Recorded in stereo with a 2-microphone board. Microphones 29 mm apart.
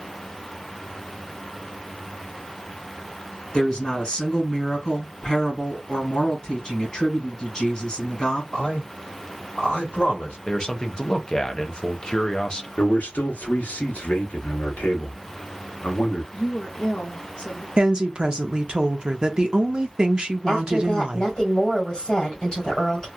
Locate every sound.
3.5 s a woman speaking: 30° left (ahead or behind), 1.7 m
8.5 s a man speaking: 55° left (ahead or behind), 1.3 m
10.5 s a man speaking: 30° left (ahead or behind), 0.6 m
12.8 s a man speaking: 75° left (ahead or behind), 1.0 m
16.3 s a woman speaking: 45° left (ahead or behind), 0.8 m
17.8 s a woman speaking: 35° right (ahead or behind), 0.6 m
20.5 s a woman speaking: 40° left (ahead or behind), 1.6 m